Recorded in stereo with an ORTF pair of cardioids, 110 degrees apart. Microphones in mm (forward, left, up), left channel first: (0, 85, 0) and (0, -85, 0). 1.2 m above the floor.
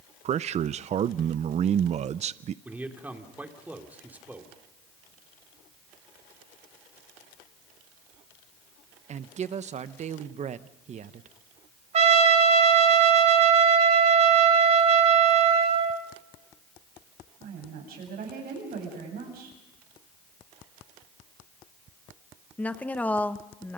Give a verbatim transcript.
Pressure has hardened the marine muds. The when he had come quite close, he spoke. And give us our daily bread, he added. I am not sure that I hate anybody very much. Nothing at all.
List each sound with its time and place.
0.2 s a man speaking: 45° right, 0.5 m
2.6 s a man speaking: 10° right, 2.5 m
9.1 s a woman speaking: 45° right, 1.0 m
11.9 s a trumpet: 40° right, 2.5 m
17.4 s a woman speaking: 60° right, 9 m
22.6 s a woman speaking: 10° left, 1.1 m